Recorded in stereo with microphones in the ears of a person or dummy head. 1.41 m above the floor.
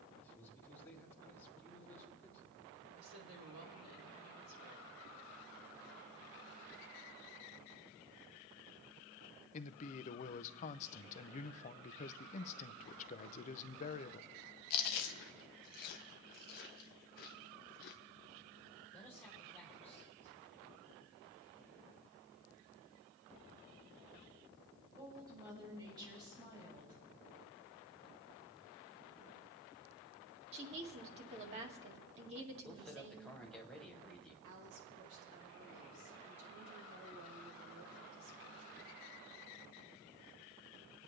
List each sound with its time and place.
0.2 s a man speaking: 10° left (ahead or behind), 1.7 m
3.0 s a woman speaking: 80° right, 3 m
9.5 s a man speaking: 35° left (ahead or behind), 0.6 m
14.7 s chewing: 40° left (ahead or behind), 0.5 m
18.9 s a man speaking: 10° left (ahead or behind), 4.5 m
25.0 s a woman speaking: 20° right (ahead or behind), 7 m
30.5 s a woman speaking: 35° right (ahead or behind), 1.9 m
32.6 s a man speaking: 5° left (ahead or behind), 1.7 m
34.4 s a woman speaking: 70° right (ahead or behind), 2.5 m